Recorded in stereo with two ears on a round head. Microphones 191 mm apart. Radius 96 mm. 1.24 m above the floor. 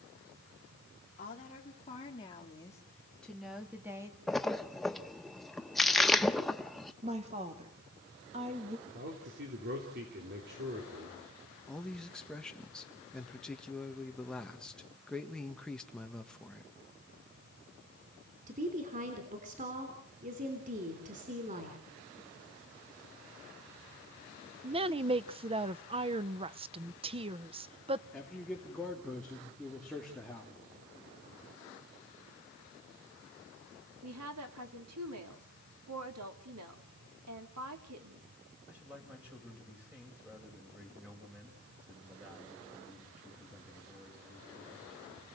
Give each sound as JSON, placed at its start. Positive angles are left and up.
{"t": 1.2, "sound": "a woman speaking", "side_deg": 35, "distance_m": 3.5}
{"t": 4.3, "sound": "a splash", "side_deg": 0, "distance_m": 1.0}
{"t": 7.0, "sound": "a woman speaking", "side_deg": -30, "distance_m": 2.5}
{"t": 8.9, "sound": "a man speaking", "side_deg": -50, "distance_m": 3.0}
{"t": 11.7, "sound": "a man speaking", "side_deg": 5, "distance_m": 1.7}
{"t": 18.5, "sound": "a woman speaking", "side_deg": -40, "distance_m": 3.5}
{"t": 24.6, "sound": "a woman speaking", "side_deg": -25, "distance_m": 0.7}
{"t": 28.1, "sound": "a man speaking", "side_deg": 5, "distance_m": 2.5}
{"t": 34.0, "sound": "a woman speaking", "side_deg": -80, "distance_m": 3.0}
{"t": 38.7, "sound": "a man speaking", "side_deg": -5, "distance_m": 6.0}